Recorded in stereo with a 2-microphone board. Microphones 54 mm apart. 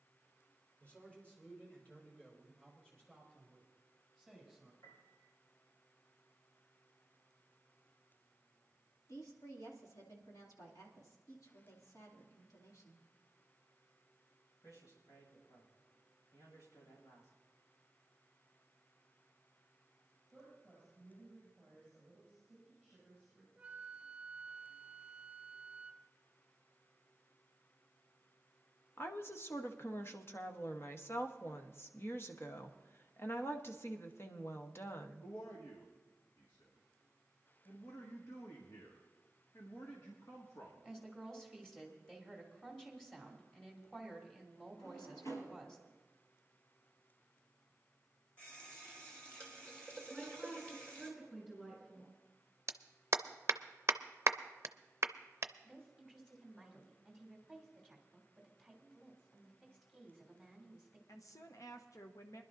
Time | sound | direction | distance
0.8 | a man speaking | 25° left (ahead or behind) | 4 m
4.8 | a piano | 80° left | 6.5 m
9.1 | a woman speaking | 80° left | 2.5 m
14.6 | a man speaking | 80° left | 5.5 m
20.3 | a woman speaking | 15° left (ahead or behind) | 7.5 m
23.6 | a flute | 25° right (ahead or behind) | 0.9 m
29.0 | a woman speaking | 50° left (ahead or behind) | 1.0 m
35.2 | a man speaking | 70° left (ahead or behind) | 1.7 m
40.8 | a woman speaking | 5° left (ahead or behind) | 2.5 m
44.8 | a drawer | 70° left (ahead or behind) | 7.5 m
48.4 | a running tap | 20° left (ahead or behind) | 2.5 m
50.1 | a woman speaking | centre (ahead or behind) | 7.5 m
52.7 | a clap | 55° right (ahead or behind) | 0.5 m
55.6 | a woman speaking | centre (ahead or behind) | 3 m
61.1 | a woman speaking | 70° left (ahead or behind) | 0.8 m